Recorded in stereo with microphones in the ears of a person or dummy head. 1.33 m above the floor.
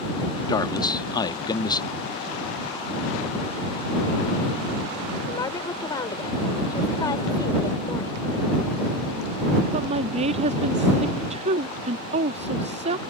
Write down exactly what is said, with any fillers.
Darkness. Hi, gonna miss it. Margaret looked around again. She was surprised to see what was born. But my maid has been sick too, and oh, so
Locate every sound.
0.5 s a man speaking: 20° left (ahead or behind)
5.3 s a woman speaking: 20° left (ahead or behind)
9.7 s a woman speaking: 35° right (ahead or behind)